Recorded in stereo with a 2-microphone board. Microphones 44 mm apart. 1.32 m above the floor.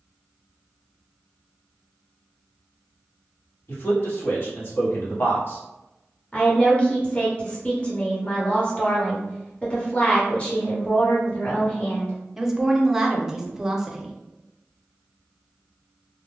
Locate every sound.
3.7 s a man speaking: 50° left (ahead or behind), 1.0 m
6.3 s a woman speaking: 25° left (ahead or behind), 1.0 m
12.4 s a woman speaking: 10° right (ahead or behind), 0.5 m